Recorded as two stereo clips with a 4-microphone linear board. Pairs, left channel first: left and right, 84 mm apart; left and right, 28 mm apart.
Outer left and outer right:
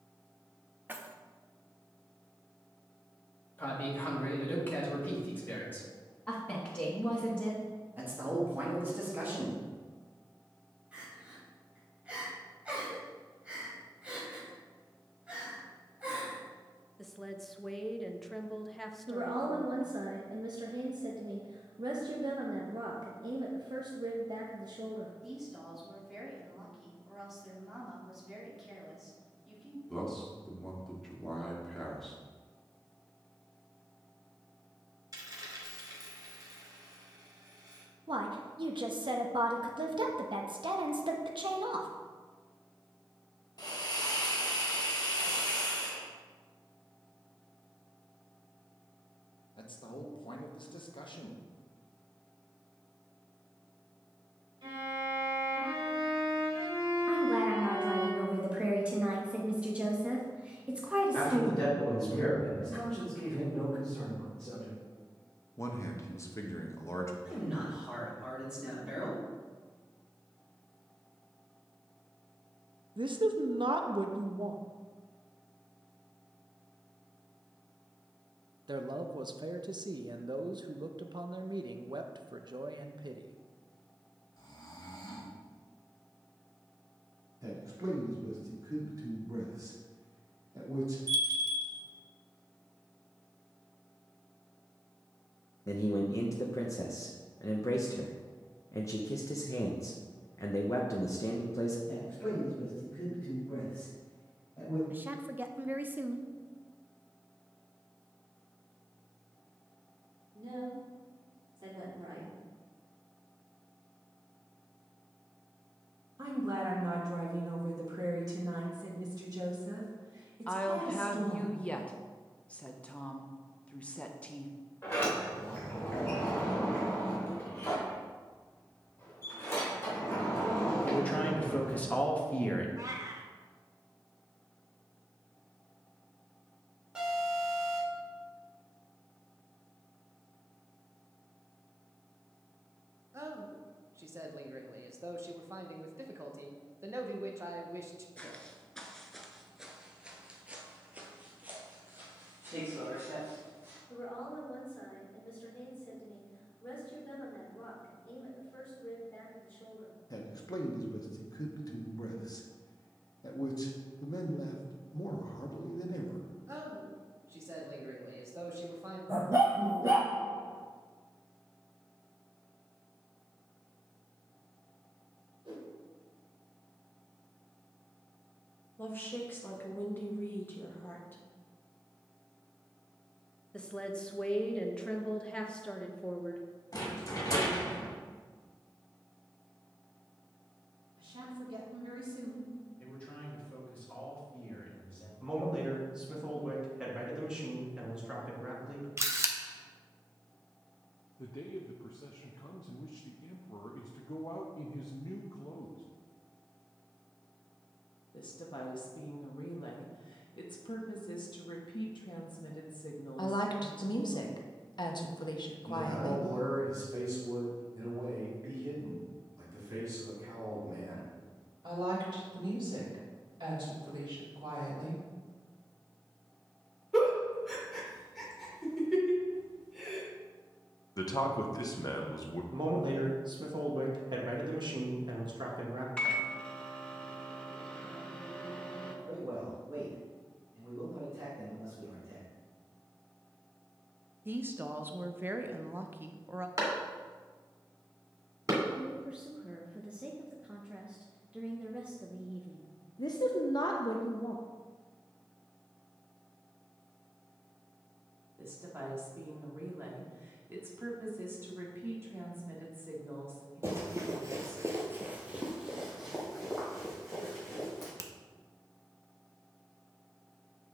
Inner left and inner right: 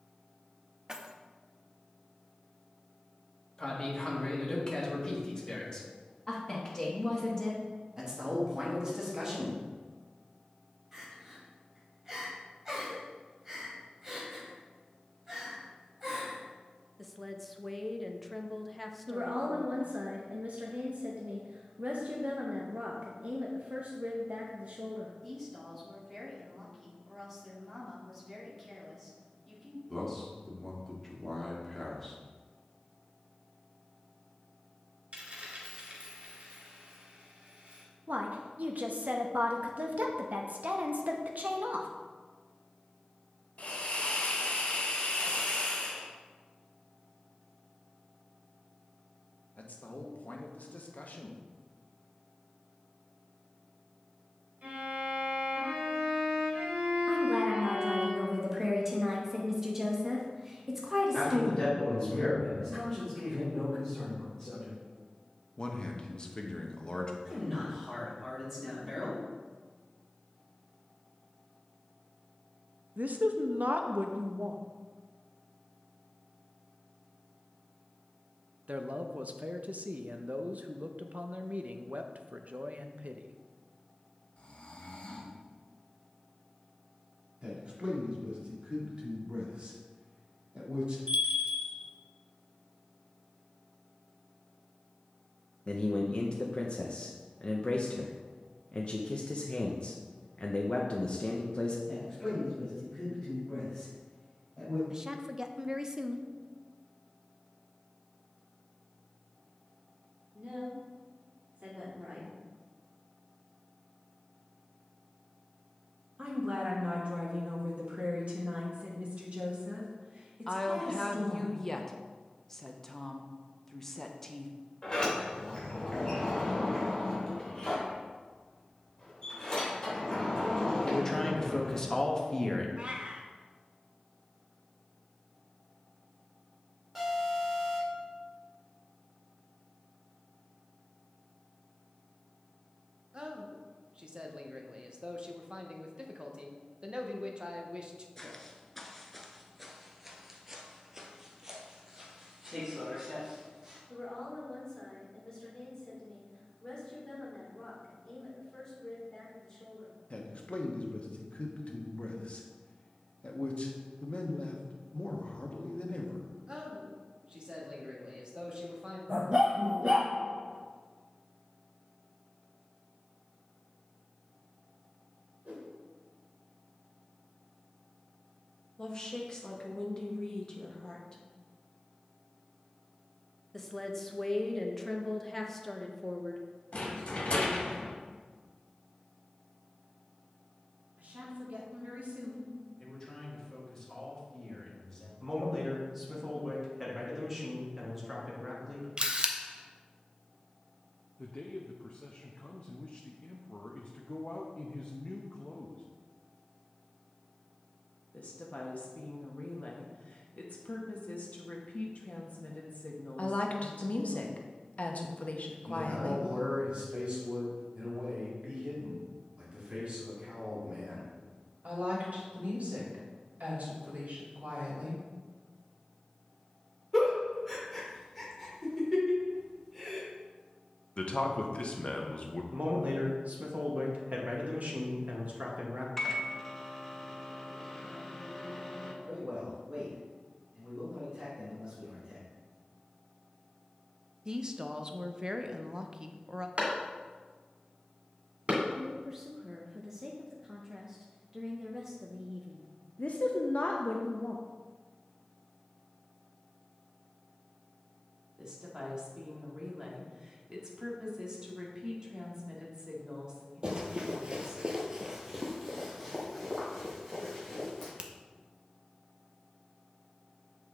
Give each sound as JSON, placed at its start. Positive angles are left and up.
{"t": 0.9, "sound": "keys jangling", "side_deg": -25, "distance_m": 0.6}
{"t": 3.6, "sound": "a man speaking", "side_deg": 25, "distance_m": 1.9}
{"t": 6.3, "sound": "a woman speaking", "side_deg": 20, "distance_m": 1.3}
{"t": 8.0, "sound": "a man speaking", "side_deg": -25, "distance_m": 1.7}
{"t": 10.9, "sound": "crying", "side_deg": -15, "distance_m": 3.0}
{"t": 17.0, "sound": "a woman speaking", "side_deg": 0, "distance_m": 0.5}
{"t": 19.1, "sound": "a woman speaking", "side_deg": -55, "distance_m": 0.7}
{"t": 25.2, "sound": "a woman speaking", "side_deg": -5, "distance_m": 3.0}
{"t": 29.9, "sound": "a man speaking", "side_deg": 5, "distance_m": 1.7}
{"t": 35.1, "sound": "a dropped coin", "side_deg": -50, "distance_m": 2.5}
{"t": 38.1, "sound": "a woman speaking", "side_deg": -70, "distance_m": 0.7}
{"t": 43.6, "sound": "a hiss", "side_deg": 55, "distance_m": 1.7}
{"t": 49.6, "sound": "a man speaking", "side_deg": 75, "distance_m": 0.9}
{"t": 54.6, "sound": "a violin", "side_deg": -80, "distance_m": 3.0}
{"t": 57.1, "sound": "a woman speaking", "side_deg": -15, "distance_m": 1.0}
{"t": 61.1, "sound": "a man speaking", "side_deg": 10, "distance_m": 3.0}
{"t": 62.6, "sound": "a man speaking", "side_deg": 10, "distance_m": 3.0}
{"t": 65.6, "sound": "a man speaking", "side_deg": 35, "distance_m": 0.9}
{"t": 67.2, "sound": "a man speaking", "side_deg": -10, "distance_m": 3.5}
{"t": 73.0, "sound": "a woman speaking", "side_deg": -75, "distance_m": 0.6}
{"t": 78.7, "sound": "a man speaking", "side_deg": -60, "distance_m": 0.5}
{"t": 84.4, "sound": "snoring", "side_deg": 50, "distance_m": 1.4}
{"t": 87.4, "sound": "a man speaking", "side_deg": -45, "distance_m": 2.0}
{"t": 91.1, "sound": "a bell", "side_deg": -45, "distance_m": 1.3}
{"t": 95.7, "sound": "a man speaking", "side_deg": 40, "distance_m": 0.7}
{"t": 101.9, "sound": "a man speaking", "side_deg": 30, "distance_m": 3.0}
{"t": 104.9, "sound": "a woman speaking", "side_deg": -25, "distance_m": 0.5}
{"t": 110.3, "sound": "a woman speaking", "side_deg": -65, "distance_m": 3.0}
{"t": 116.2, "sound": "a woman speaking", "side_deg": -50, "distance_m": 1.4}
{"t": 120.5, "sound": "a woman speaking", "side_deg": 15, "distance_m": 0.6}
{"t": 124.8, "sound": "a sliding door", "side_deg": 25, "distance_m": 3.0}
{"t": 130.8, "sound": "a man speaking", "side_deg": 15, "distance_m": 1.1}
{"t": 132.8, "sound": "a cat meowing", "side_deg": -40, "distance_m": 0.7}
{"t": 136.9, "sound": "an alarm", "side_deg": -10, "distance_m": 3.0}
{"t": 143.1, "sound": "a man speaking", "side_deg": -35, "distance_m": 0.8}
{"t": 148.2, "sound": "footsteps", "side_deg": 20, "distance_m": 1.0}
{"t": 153.9, "sound": "a woman speaking", "side_deg": 20, "distance_m": 3.0}
{"t": 160.1, "sound": "a man speaking", "side_deg": 45, "distance_m": 1.0}
{"t": 166.5, "sound": "a man speaking", "side_deg": -35, "distance_m": 1.7}
{"t": 169.1, "sound": "a dog barking", "side_deg": -35, "distance_m": 3.0}
{"t": 175.4, "sound": "a whoosh", "side_deg": -75, "distance_m": 2.5}
{"t": 178.8, "sound": "a woman speaking", "side_deg": 25, "distance_m": 1.3}
{"t": 183.5, "sound": "a woman speaking", "side_deg": 10, "distance_m": 0.8}
{"t": 186.7, "sound": "a rattle", "side_deg": 45, "distance_m": 1.9}
{"t": 191.0, "sound": "a woman speaking", "side_deg": -80, "distance_m": 1.9}
{"t": 192.8, "sound": "a man speaking", "side_deg": 15, "distance_m": 1.6}
{"t": 195.2, "sound": "a man speaking", "side_deg": -10, "distance_m": 2.0}
{"t": 199.0, "sound": "a camera shutter", "side_deg": -35, "distance_m": 0.7}
{"t": 201.2, "sound": "a man speaking", "side_deg": 45, "distance_m": 0.6}
{"t": 208.1, "sound": "a woman speaking", "side_deg": 65, "distance_m": 0.8}
{"t": 213.2, "sound": "a woman speaking", "side_deg": 60, "distance_m": 0.9}
{"t": 215.7, "sound": "a man speaking", "side_deg": -45, "distance_m": 2.5}
{"t": 221.6, "sound": "a woman speaking", "side_deg": -75, "distance_m": 3.0}
{"t": 226.9, "sound": "a giggle", "side_deg": 0, "distance_m": 2.0}
{"t": 231.0, "sound": "a man speaking", "side_deg": 45, "distance_m": 0.9}
{"t": 232.5, "sound": "a man speaking", "side_deg": -65, "distance_m": 1.3}
{"t": 236.0, "sound": "a microwave", "side_deg": 10, "distance_m": 1.0}
{"t": 239.0, "sound": "a man speaking", "side_deg": -35, "distance_m": 2.0}
{"t": 244.2, "sound": "a woman speaking", "side_deg": -25, "distance_m": 0.5}
{"t": 246.6, "sound": "a clap", "side_deg": -45, "distance_m": 2.5}
{"t": 248.8, "sound": "a woman speaking", "side_deg": -15, "distance_m": 0.7}
{"t": 253.0, "sound": "a woman speaking", "side_deg": 55, "distance_m": 0.5}
{"t": 258.4, "sound": "a woman speaking", "side_deg": -30, "distance_m": 1.7}
{"t": 263.6, "sound": "running footsteps", "side_deg": -35, "distance_m": 1.7}
{"t": 268.0, "sound": "a finger snap", "side_deg": -40, "distance_m": 0.7}